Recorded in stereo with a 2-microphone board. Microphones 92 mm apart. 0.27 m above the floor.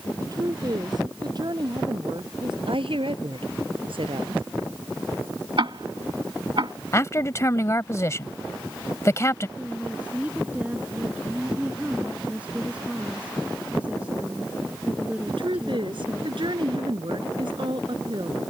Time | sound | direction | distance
0.2 | a woman speaking | 40° right (ahead or behind) | ?
2.7 | a woman speaking | 70° right (ahead or behind) | ?
5.6 | ticking | 65° right (ahead or behind) | ?
6.9 | a man speaking | 30° left (ahead or behind) | ?
9.6 | a woman speaking | 15° right (ahead or behind) | ?
15.3 | a woman speaking | 65° right (ahead or behind) | ?